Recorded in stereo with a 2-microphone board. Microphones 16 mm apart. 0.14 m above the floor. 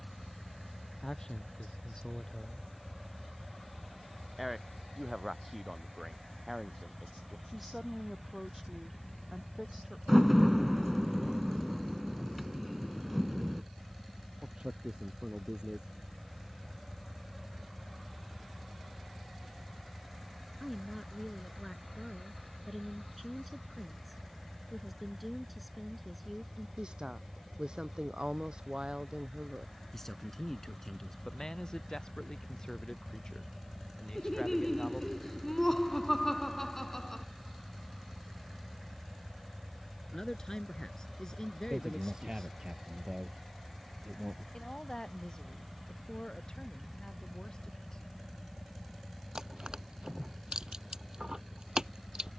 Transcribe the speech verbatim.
Action is consolatory. Eric, you have Rashid on the brain. Harrington, explain. She suddenly approached me and fixed her I'll check this infernal business. I am not really a black pearl, but an enchanted prince who has been doomed to spend his youth in... He stopped, with something almost wild in her look. He still continued to attend to his... But man is a desperately conservative creature, and the extravagant novelty... Another time, perhaps, is in very good excuse. You must have it, Captain, though it won't... In all that misery, the poor attorney had the worst of it.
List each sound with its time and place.
1.0 s a man speaking: 35° left (ahead or behind)
4.4 s a man speaking: 10° right (ahead or behind)
7.5 s a woman speaking: 15° right (ahead or behind)
10.1 s a door slam: 10° right (ahead or behind)
14.4 s a man speaking: 70° right (ahead or behind)
20.6 s a woman speaking: 5° right (ahead or behind)
26.8 s a woman speaking: 75° right (ahead or behind)
29.9 s a man speaking: 25° left (ahead or behind)
31.2 s a man speaking: 45° left (ahead or behind)
34.1 s laughter: 30° left (ahead or behind)
40.1 s a man speaking: 45° left (ahead or behind)
41.7 s a man speaking: 60° right (ahead or behind)
44.5 s a woman speaking: 55° left (ahead or behind)
49.4 s crushing: 50° right (ahead or behind)